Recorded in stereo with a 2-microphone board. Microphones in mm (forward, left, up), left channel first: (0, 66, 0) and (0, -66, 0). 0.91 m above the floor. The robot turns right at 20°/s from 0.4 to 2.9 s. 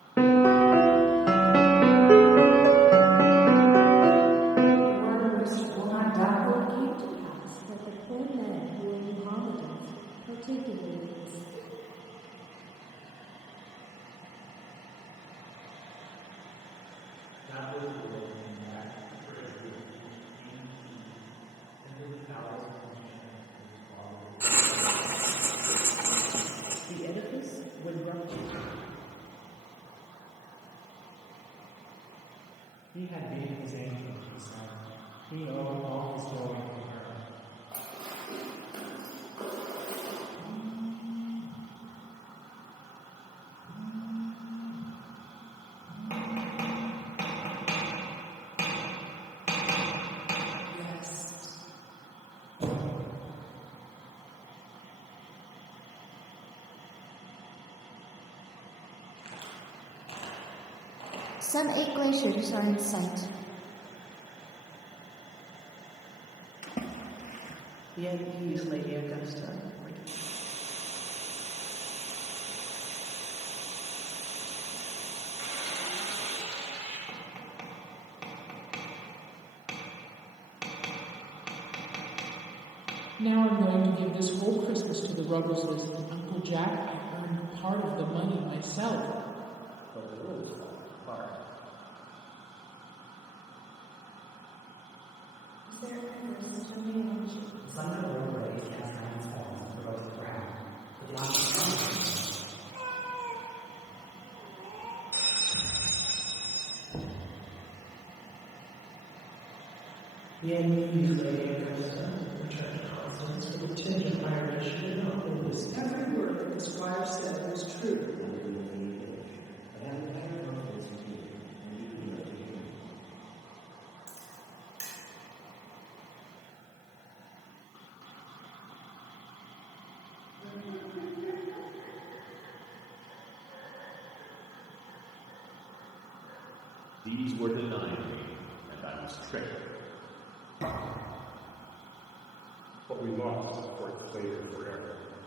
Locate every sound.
0.2 s a piano: 160° left, 0.6 m; by 4.8 s 150° right, 0.6 m
4.9 s a woman speaking: 35° left (ahead or behind), 3 m
6.4 s a woman speaking: 40° right (ahead or behind), 0.9 m
11.5 s a cowbell: 30° left (ahead or behind), 2.5 m
17.5 s a man speaking: 85° left, 2.5 m
24.4 s writing: 15° right (ahead or behind), 0.6 m
26.9 s a woman speaking: 65° left (ahead or behind), 0.7 m
28.3 s a whoosh: 45° left (ahead or behind), 3 m
32.9 s a man speaking: 75° left (ahead or behind), 0.9 m
37.7 s dishes clattering: 35° right (ahead or behind), 3 m
40.3 s a phone buzzing: 20° right (ahead or behind), 3 m
46.1 s tapping: 75° left (ahead or behind), 2.5 m
50.6 s a woman speaking: 40° left (ahead or behind), 1.9 m
52.6 s a whoosh: 45° right (ahead or behind), 1.1 m
59.2 s a crack: 50° left (ahead or behind), 1.5 m
61.4 s a woman speaking: 30° left (ahead or behind), 0.6 m
66.6 s a splash: 75° left (ahead or behind), 0.6 m
68.0 s a woman speaking: 5° right (ahead or behind), 1.3 m
70.1 s a hiss: 55° right (ahead or behind), 0.5 m
75.4 s a squeak: 50° left (ahead or behind), 1.6 m
77.1 s tapping: 5° right (ahead or behind), 1.5 m
83.2 s a woman speaking: 45° right (ahead or behind), 1.0 m
89.9 s a man speaking: 10° left (ahead or behind), 1.3 m
95.7 s a woman speaking: 40° left (ahead or behind), 3 m
97.6 s a man speaking: 35° left (ahead or behind), 3 m
101.2 s crumpling: 50° left (ahead or behind), 3 m
102.6 s a cat meowing: 50° right (ahead or behind), 0.8 m
105.1 s a bell: 15° right (ahead or behind), 0.6 m
106.9 s knocking: 30° left (ahead or behind), 0.8 m
110.4 s a woman speaking: 55° left (ahead or behind), 3.5 m
115.7 s a woman speaking: 50° left (ahead or behind), 2.5 m
118.2 s a man speaking: 65° left (ahead or behind), 1.9 m
124.1 s a camera shutter: 50° left (ahead or behind), 1.6 m
130.4 s laughter: 80° left, 2.5 m
137.1 s a man speaking: 25° right (ahead or behind), 0.8 m
140.6 s a thud: 70° left (ahead or behind), 3 m
142.9 s a man speaking: 10° left (ahead or behind), 1.2 m